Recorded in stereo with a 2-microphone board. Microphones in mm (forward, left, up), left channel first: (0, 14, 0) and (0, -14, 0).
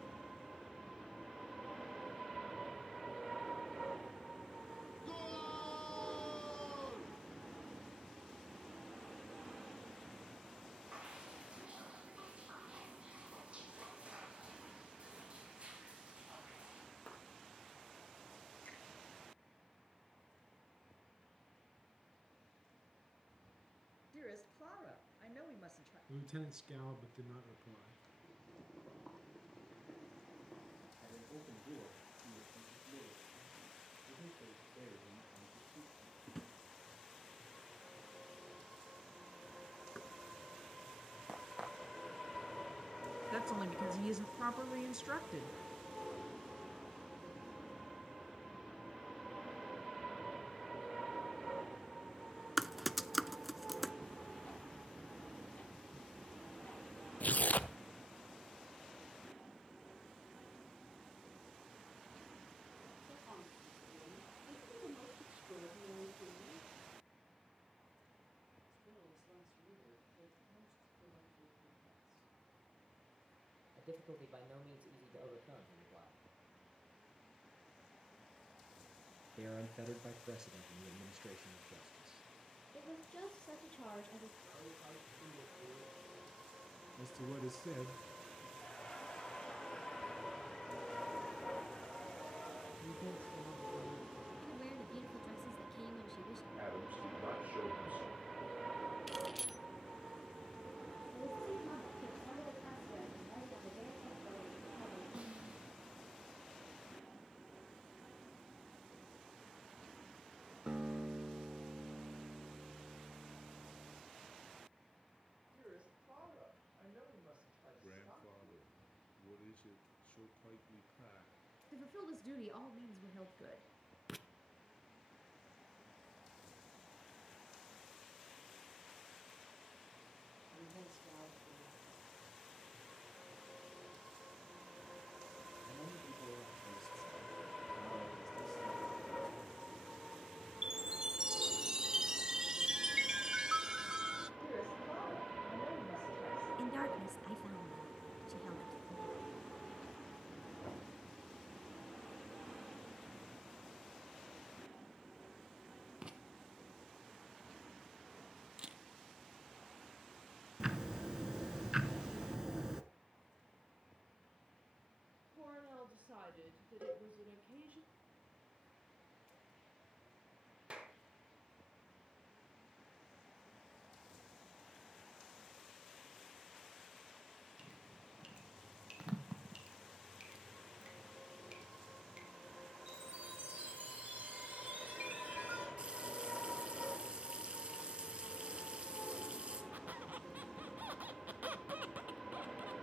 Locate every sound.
5.0 s a shout: 25° left (ahead or behind), 1.9 m
10.9 s dripping: 50° right (ahead or behind), 5 m
17.1 s a clap: 50° left (ahead or behind), 4 m
18.6 s a finger snap: 75° left (ahead or behind), 5 m
24.1 s a woman speaking: 15° left (ahead or behind), 2.0 m
26.1 s a man speaking: 25° right (ahead or behind), 1.8 m
28.0 s boiling: 15° left (ahead or behind), 3 m
31.0 s a man speaking: 10° left (ahead or behind), 4.5 m
36.3 s a drawer: 5° left (ahead or behind), 0.6 m
40.0 s knocking: 15° left (ahead or behind), 0.9 m
41.3 s a crack: 40° right (ahead or behind), 3 m
43.3 s a woman speaking: 25° right (ahead or behind), 1.2 m
52.6 s typing on a keyboard: 5° right (ahead or behind), 0.5 m
54.0 s ticking: 60° left (ahead or behind), 3 m
57.2 s tearing paper: 65° left (ahead or behind), 0.6 m
63.1 s a woman speaking: 55° right (ahead or behind), 5 m
68.7 s a woman speaking: 20° right (ahead or behind), 7 m
73.8 s a man speaking: 55° right (ahead or behind), 3.5 m
79.4 s a man speaking: 20° right (ahead or behind), 2 m
82.7 s a woman speaking: 35° left (ahead or behind), 3 m
84.4 s a man speaking: 75° right (ahead or behind), 7 m
87.0 s a man speaking: centre (ahead or behind), 1.3 m
88.6 s laughter: 40° left (ahead or behind), 2 m
92.8 s a man speaking: 60° left (ahead or behind), 2.5 m
94.4 s a woman speaking: 10° left (ahead or behind), 1.5 m
96.5 s a man speaking: 75° right (ahead or behind), 7 m
99.1 s keys jangling: centre (ahead or behind), 0.8 m
101.1 s a woman speaking: 25° left (ahead or behind), 4.5 m
105.1 s a snare drum: 50° right (ahead or behind), 4 m
110.7 s a guitar: 30° right (ahead or behind), 0.8 m
115.5 s a woman speaking: 45° right (ahead or behind), 6 m
117.8 s a man speaking: 50° left (ahead or behind), 1.8 m
121.7 s a woman speaking: 5° left (ahead or behind), 1.2 m
124.1 s writing: centre (ahead or behind), 0.6 m
130.5 s a man speaking: 15° right (ahead or behind), 5.5 m
135.7 s a man speaking: 15° left (ahead or behind), 5.5 m
140.6 s a chime: 30° right (ahead or behind), 0.6 m
144.4 s a woman speaking: 40° left (ahead or behind), 6 m
146.6 s a woman speaking: 5° left (ahead or behind), 1.1 m
150.6 s knocking: 80° left, 4 m
156.0 s writing: 35° right (ahead or behind), 1.4 m
158.6 s a camera shutter: 30° right (ahead or behind), 1.0 m
160.6 s ticking: 25° right (ahead or behind), 1.1 m
165.4 s a woman speaking: 60° right (ahead or behind), 3.5 m
166.8 s a cowbell: 75° right (ahead or behind), 7 m
170.7 s a clap: 40° right (ahead or behind), 2.5 m
177.6 s dripping: 35° right (ahead or behind), 1.9 m
182.9 s a chime: 80° right, 5 m
185.8 s a running tap: 45° right (ahead or behind), 1.6 m
189.7 s a squeak: 80° right, 0.7 m